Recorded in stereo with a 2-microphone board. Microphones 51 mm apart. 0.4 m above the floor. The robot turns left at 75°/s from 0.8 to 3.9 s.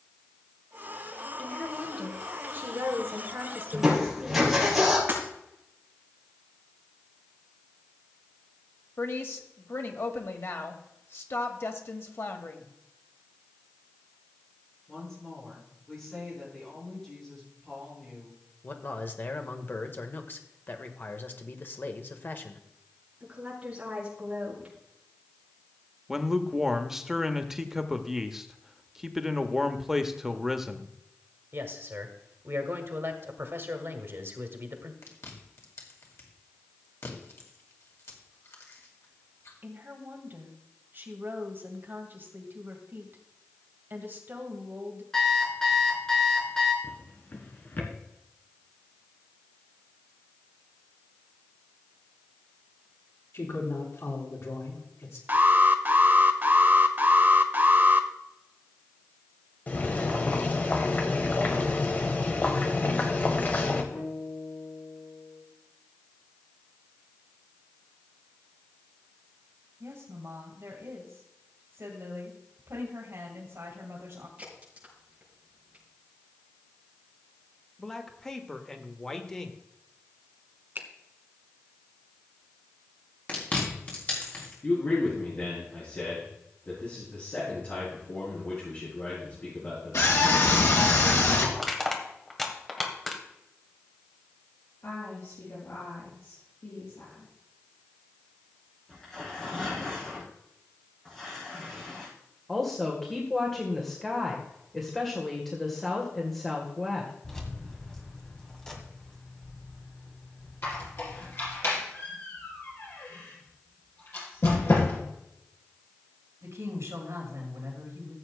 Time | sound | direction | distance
1.4 | a woman speaking | 35° left | 1.3 m
3.7 | crushing | 15° right (ahead or behind) | 4.5 m
5.1 | breaking glass | 40° right (ahead or behind) | 3.5 m
9.0 | a woman speaking | 55° left (ahead or behind) | 1.5 m
14.9 | a woman speaking | 10° left (ahead or behind) | 5 m
18.6 | a man speaking | 45° left (ahead or behind) | 1.2 m
23.2 | a woman speaking | 20° right (ahead or behind) | 4.5 m
26.1 | a man speaking | 10° right (ahead or behind) | 0.8 m
31.5 | a man speaking | 50° right (ahead or behind) | 1.5 m
35.0 | chewing | 60° left (ahead or behind) | 2 m
39.6 | a woman speaking | 40° right (ahead or behind) | 1.9 m
45.1 | an alarm clock | 15° left (ahead or behind) | 2.5 m
46.8 | a drawer | 45° left (ahead or behind) | 1.7 m
53.3 | a man speaking | 70° left (ahead or behind) | 3 m
55.3 | an alarm | 40° right (ahead or behind) | 0.8 m
59.7 | boiling | 35° left (ahead or behind) | 1.4 m
63.9 | a guitar | 75° left (ahead or behind) | 6 m
69.8 | a woman speaking | 70° right (ahead or behind) | 2.5 m
74.4 | a crack | 25° right (ahead or behind) | 6 m
77.8 | a man speaking | 10° left (ahead or behind) | 1.0 m
80.8 | a finger snap | 45° right (ahead or behind) | 1.7 m
83.3 | chewing | 30° left (ahead or behind) | 4 m
84.6 | a man speaking | 35° left (ahead or behind) | 5 m
89.9 | a scream | 70° left (ahead or behind) | 4 m
91.6 | crushing | 5° left (ahead or behind) | 1.7 m
94.8 | a woman speaking | 75° left (ahead or behind) | 6 m
98.9 | tearing paper | 15° left (ahead or behind) | 5.5 m
102.5 | a woman speaking | 5° left (ahead or behind) | 1.7 m
107.2 | keys jangling | 15° left (ahead or behind) | 2 m
110.6 | a squeak | 55° left (ahead or behind) | 4 m
116.4 | a woman speaking | 70° right (ahead or behind) | 4 m